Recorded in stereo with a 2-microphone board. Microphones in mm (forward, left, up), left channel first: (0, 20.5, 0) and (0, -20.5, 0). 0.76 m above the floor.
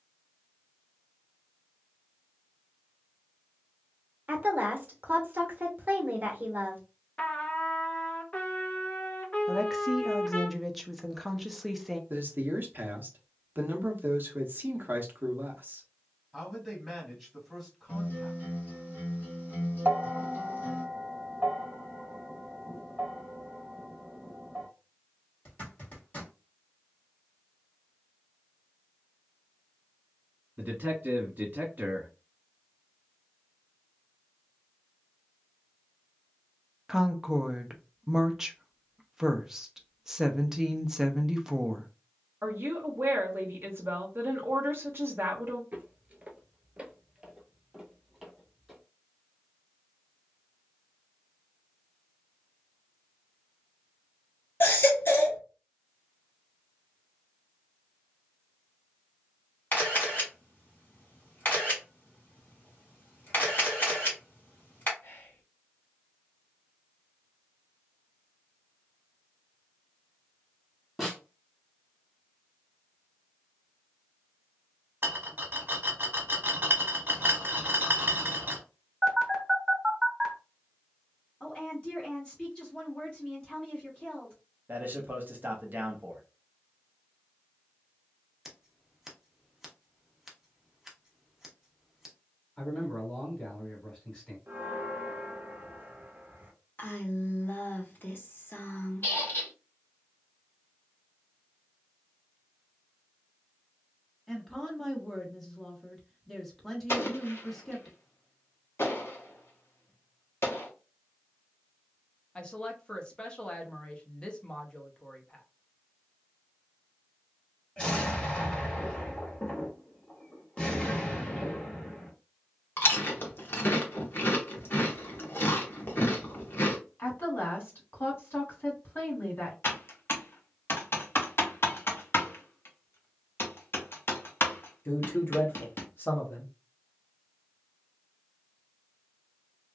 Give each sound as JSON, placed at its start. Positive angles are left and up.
{"t": 4.3, "sound": "a woman speaking", "side_deg": -45, "distance_m": 1.1}
{"t": 7.2, "sound": "a trumpet", "side_deg": 30, "distance_m": 0.5}
{"t": 9.5, "sound": "a woman speaking", "side_deg": 0, "distance_m": 0.6}
{"t": 12.1, "sound": "a man speaking", "side_deg": -50, "distance_m": 0.8}
{"t": 16.3, "sound": "a man speaking", "side_deg": 5, "distance_m": 1.9}
{"t": 17.9, "sound": "a guitar", "side_deg": 50, "distance_m": 2.0}
{"t": 19.9, "sound": "a bell", "side_deg": -25, "distance_m": 0.5}
{"t": 25.4, "sound": "a zipper", "side_deg": 35, "distance_m": 1.8}
{"t": 30.6, "sound": "a man speaking", "side_deg": -45, "distance_m": 1.6}
{"t": 36.9, "sound": "a woman speaking", "side_deg": -10, "distance_m": 0.5}
{"t": 42.4, "sound": "a woman speaking", "side_deg": -65, "distance_m": 0.8}
{"t": 45.7, "sound": "footsteps", "side_deg": -40, "distance_m": 0.9}
{"t": 54.6, "sound": "a baby crying", "side_deg": 55, "distance_m": 1.1}
{"t": 59.7, "sound": "a camera shutter", "side_deg": 50, "distance_m": 2.0}
{"t": 65.0, "sound": "whispering", "side_deg": 60, "distance_m": 0.9}
{"t": 71.0, "sound": "a snare drum", "side_deg": 0, "distance_m": 1.6}
{"t": 75.0, "sound": "a rattle", "side_deg": -55, "distance_m": 0.9}
{"t": 79.0, "sound": "a phone buzzing", "side_deg": -5, "distance_m": 1.0}
{"t": 81.4, "sound": "a woman speaking", "side_deg": 25, "distance_m": 1.7}
{"t": 84.7, "sound": "a man speaking", "side_deg": -50, "distance_m": 1.0}
{"t": 88.5, "sound": "scissors", "side_deg": -10, "distance_m": 0.9}
{"t": 92.6, "sound": "a man speaking", "side_deg": 20, "distance_m": 1.9}
{"t": 94.5, "sound": "a bell", "side_deg": -40, "distance_m": 0.8}
{"t": 96.8, "sound": "a woman speaking", "side_deg": 50, "distance_m": 1.0}
{"t": 99.0, "sound": "a squeak", "side_deg": 60, "distance_m": 1.8}
{"t": 104.3, "sound": "a woman speaking", "side_deg": 0, "distance_m": 1.2}
{"t": 106.9, "sound": "an explosion", "side_deg": 65, "distance_m": 0.9}
{"t": 112.3, "sound": "a woman speaking", "side_deg": 20, "distance_m": 0.8}
{"t": 117.8, "sound": "an explosion", "side_deg": 25, "distance_m": 1.4}
{"t": 122.8, "sound": "chewing", "side_deg": 55, "distance_m": 0.9}
{"t": 127.0, "sound": "a woman speaking", "side_deg": 55, "distance_m": 2.0}
{"t": 129.6, "sound": "typing on a keyboard", "side_deg": 60, "distance_m": 0.7}
{"t": 134.8, "sound": "a man speaking", "side_deg": 50, "distance_m": 1.0}